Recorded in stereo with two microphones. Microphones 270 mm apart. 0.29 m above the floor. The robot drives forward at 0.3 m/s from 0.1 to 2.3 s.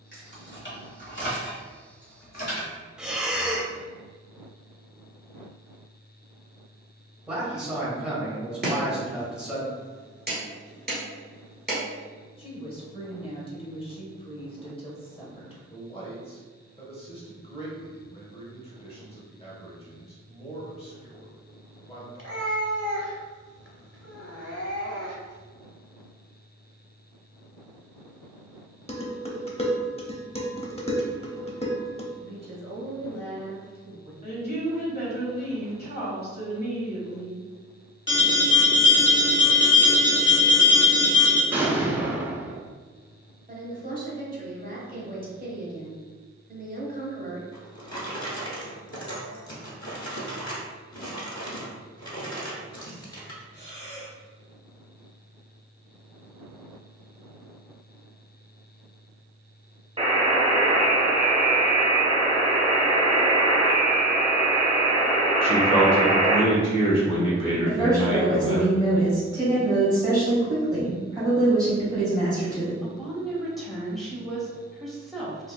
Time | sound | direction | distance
0.1 | keys jangling | 45° left (ahead or behind) | 1.2 m
3.0 | breathing | 5° right (ahead or behind) | 0.5 m
7.3 | a man speaking | 5° right (ahead or behind) | 1.3 m
8.6 | chopping | 40° right (ahead or behind) | 1.5 m
12.4 | a woman speaking | 20° left (ahead or behind) | 0.9 m
15.7 | a man speaking | 20° left (ahead or behind) | 0.9 m
22.1 | a cat meowing | 60° left (ahead or behind) | 0.8 m
28.9 | dishes clattering | 20° left (ahead or behind) | 0.6 m
32.2 | a woman speaking | 40° right (ahead or behind) | 2.0 m
34.2 | a woman speaking | 35° left (ahead or behind) | 1.3 m
38.1 | an alarm | 45° left (ahead or behind) | 0.9 m
41.5 | an explosion | 10° right (ahead or behind) | 0.6 m
43.5 | a woman speaking | 30° right (ahead or behind) | 1.0 m
47.5 | a drawer | 85° left | 1.0 m
53.5 | breathing | 25° right (ahead or behind) | 1.9 m
60.0 | a buzzer | 20° right (ahead or behind) | 1.0 m
65.4 | a man speaking | 20° left (ahead or behind) | 1.3 m
67.7 | a woman speaking | 15° right (ahead or behind) | 1.7 m
72.8 | a woman speaking | centre (ahead or behind) | 0.9 m